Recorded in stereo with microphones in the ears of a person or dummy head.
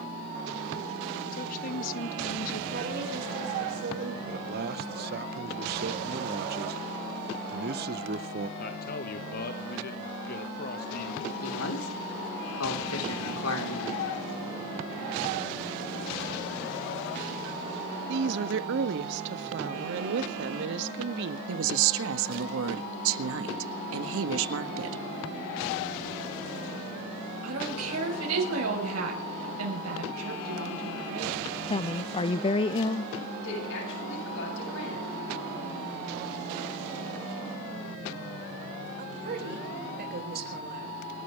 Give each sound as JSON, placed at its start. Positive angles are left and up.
{"t": 1.3, "sound": "a woman speaking", "side_deg": 55, "distance_m": 1.2}
{"t": 2.7, "sound": "a woman speaking", "side_deg": -55, "distance_m": 5.5}
{"t": 4.3, "sound": "a man speaking", "side_deg": -50, "distance_m": 1.0}
{"t": 8.6, "sound": "a man speaking", "side_deg": 45, "distance_m": 1.4}
{"t": 11.4, "sound": "a man speaking", "side_deg": 80, "distance_m": 4.0}
{"t": 18.1, "sound": "a woman speaking", "side_deg": -60, "distance_m": 1.0}
{"t": 21.5, "sound": "a woman speaking", "side_deg": -70, "distance_m": 1.7}
{"t": 27.4, "sound": "a woman speaking", "side_deg": -80, "distance_m": 5.0}
{"t": 31.7, "sound": "a woman speaking", "side_deg": 25, "distance_m": 0.6}
{"t": 33.4, "sound": "a woman speaking", "side_deg": 70, "distance_m": 9.5}
{"t": 39.0, "sound": "a woman speaking", "side_deg": -55, "distance_m": 4.5}